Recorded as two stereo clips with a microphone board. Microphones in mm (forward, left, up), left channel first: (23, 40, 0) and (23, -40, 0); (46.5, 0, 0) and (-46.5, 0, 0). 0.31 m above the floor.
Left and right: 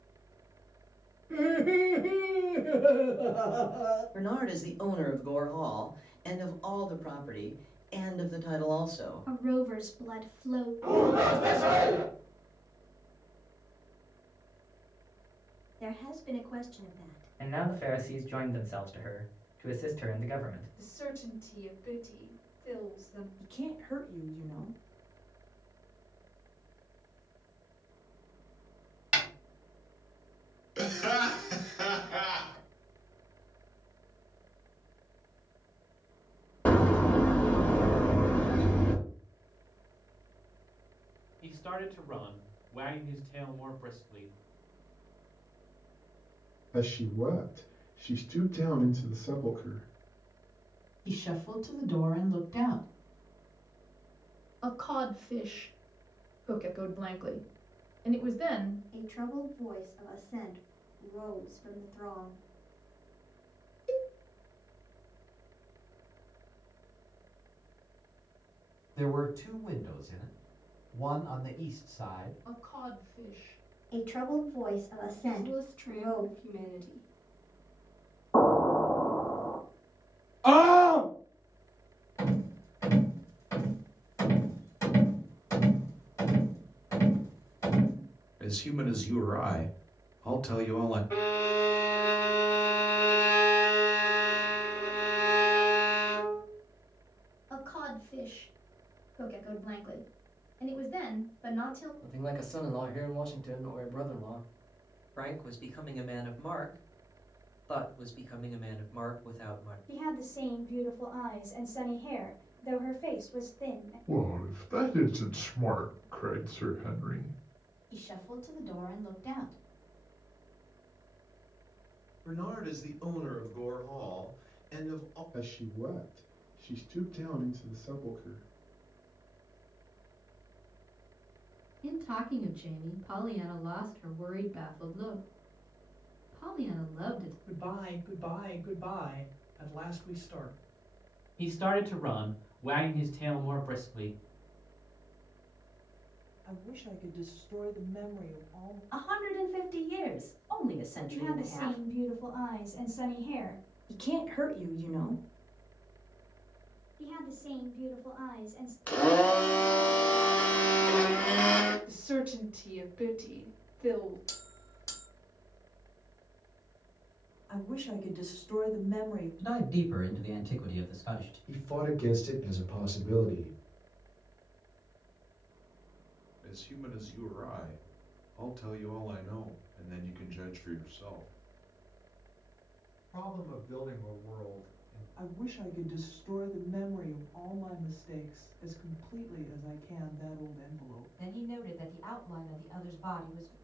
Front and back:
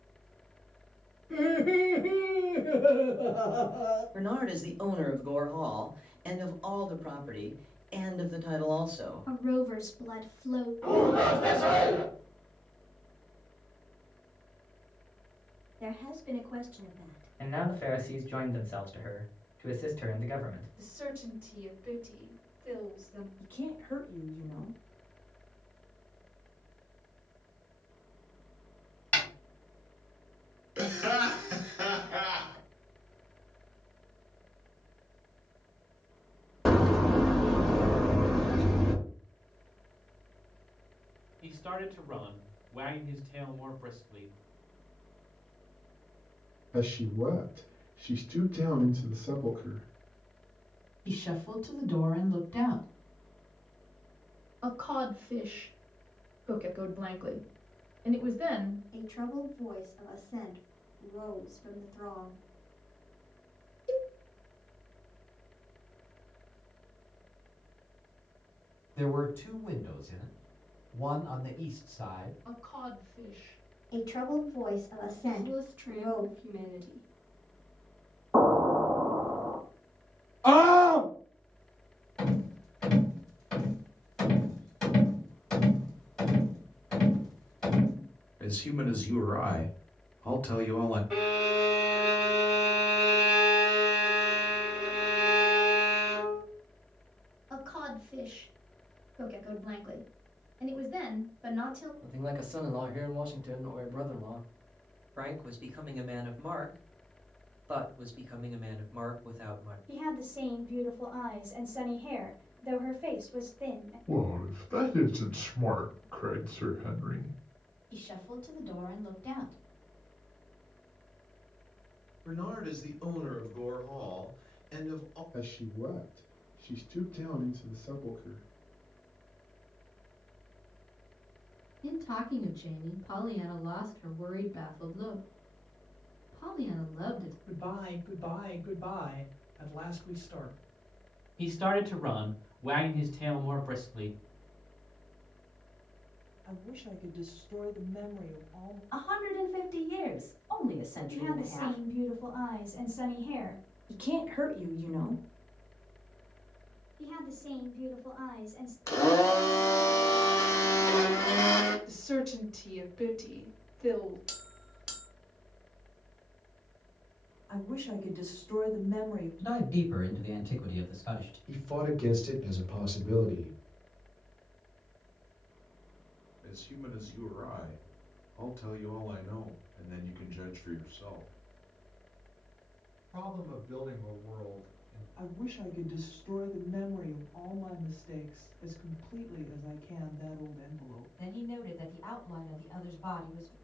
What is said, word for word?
Bernard is the owner of Gore Hall, and of all the property, and of the title also. A rover's blood flows. There has been a question of that. And now the Pharisees joined themselves to her, to assist her in the government. The certainty of pity fills them. He can't hurt you, you know. He started to run, wagging his tail more briskly. As she wept, she stooped down into the sepulchre. He shuffled to the door and looked out. A codfish, Hook echoed blankly. And it was then a troubled voice of assent rose from the throng. There were two windows in it, one on the east side. A codfish. A troubled voice of assent rose from humanity. Oh! As human as you or I, I'll tell you all I... A codfish, Hook echoed blankly. And it was then, but not till... Nothing like a son-in-law here in Washington, or a brother-in-law. Frank was becoming a man of mark, but was becoming a man of mark without mark. He had the same beautiful eyes and sunny hair, though her face was thin. Well, if that isn't smart, cried Sir Henry. He shuffled to the door and looked out. Bernard is the owner of Gore Hall, and of all... As she wept, she stooped down into the sepulchre. In talking of Janie, Pollyanna lost her worried, baffled look. Pollyanna loved it. Goodbye, goodbye, goodbye. At last we start. He started to run, wagging his tail more briskly. I wish I could destroy the memory of all... A hundred and fifty years. Only a century and a half. You have the same beautiful eyes and sunny hair. He can't hurt you, you know. He had the same beautiful eyes and... The certainty of pity filled. I wish I could destroy the memory. Dive deeper into the antiquity of the Scottish. He fought against it as a possibility. As human as you or I, I'll tell you all I know, and then you can judge for yourself. Problem of building a world. I wish I could destroy the memory of all my mistakes as completely as I can that old envelope. Then he noted that the outline of the other's body was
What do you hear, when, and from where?
1.3 s laughter: 85° right, 1.2 m; by 4.0 s 40° left, 1.7 m
4.1 s a man speaking: 125° left, 0.9 m
9.3 s a woman speaking: 20° right, 1.3 m
10.8 s a shout: 55° right, 1.1 m
15.8 s a woman speaking: 175° left, 1.1 m
17.4 s a man speaking: 55° left, 1.3 m
20.8 s a woman speaking: 120° left, 1.9 m
23.4 s a woman speaking: 15° left, 1.4 m
29.1 s a snare drum: 35° right, 1.2 m
30.8 s laughter: 165° left, 1.2 m
36.6 s a door slam: 90° left, 0.6 m
41.4 s a man speaking: 135° left, 1.0 m
46.7 s a man speaking: 120° left, 1.3 m
51.0 s a woman speaking: 65° left, 2.0 m
54.6 s a woman speaking: 160° right, 0.8 m
58.9 s a woman speaking: 35° left, 1.6 m
63.9 s a cowbell: 10° left, 1.0 m
69.0 s a man speaking: 60° left, 1.9 m
72.5 s a woman speaking: 90° left, 1.8 m
73.9 s a woman speaking: 25° left, 1.5 m
75.2 s a woman speaking: 130° left, 1.5 m
78.3 s an explosion: 110° left, 0.9 m
80.4 s a scream: 10° left, 1.6 m
82.2 s a rattle: 80° left, 1.9 m
88.4 s a man speaking: 35° left, 0.9 m
91.1 s a violin: 95° left, 1.7 m
97.5 s a woman speaking: 115° left, 1.5 m
102.0 s a man speaking: 140° left, 1.0 m
105.2 s a man speaking: 135° left, 0.9 m
109.9 s a woman speaking: 125° left, 1.7 m
114.1 s a man speaking: 50° left, 1.6 m
117.9 s a woman speaking: 60° left, 2.0 m
122.2 s a man speaking: 65° left, 1.1 m
125.3 s a man speaking: 20° left, 1.4 m
131.8 s a woman speaking: 15° right, 1.2 m
137.5 s a man speaking: 5° left, 1.7 m
141.4 s a man speaking: 80° left, 1.6 m
146.4 s a woman speaking: 125° right, 1.0 m
148.9 s a woman speaking: 45° left, 2.0 m
151.1 s a woman speaking: 55° left, 2 m
153.9 s a woman speaking: 155° left, 0.8 m
157.0 s a woman speaking: 65° right, 1.3 m
158.9 s a blender: 35° left, 0.6 m
161.9 s a woman speaking: 75° right, 0.9 m
164.3 s a bell: 100° left, 0.8 m
167.5 s a woman speaking: 40° left, 1.7 m
169.4 s a man speaking: 55° left, 1.8 m
171.5 s a man speaking: 85° left, 1.2 m
176.4 s a man speaking: 5° left, 1.1 m
183.1 s a man speaking: 115° left, 1.6 m
185.2 s a woman speaking: 60° left, 1.7 m
191.2 s a woman speaking: 55° left, 1.9 m